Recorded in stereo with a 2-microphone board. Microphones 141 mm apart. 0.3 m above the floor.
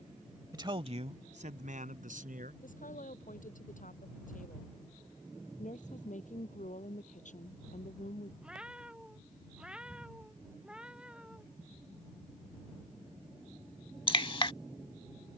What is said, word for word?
I told you, said the man of the sneer. Miss Carlyle pointed to the top of the table. Nurse was making gruel in the kitchen, and the room was meow, meow, meow.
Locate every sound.
0.5 s a man speaking: 25° right (ahead or behind); by 2.5 s 75° right (ahead or behind)
2.6 s a woman speaking: 70° left (ahead or behind)
5.6 s a woman speaking: 65° left (ahead or behind)
8.4 s a cat meowing: 5° right (ahead or behind)
14.1 s dripping: 35° left (ahead or behind)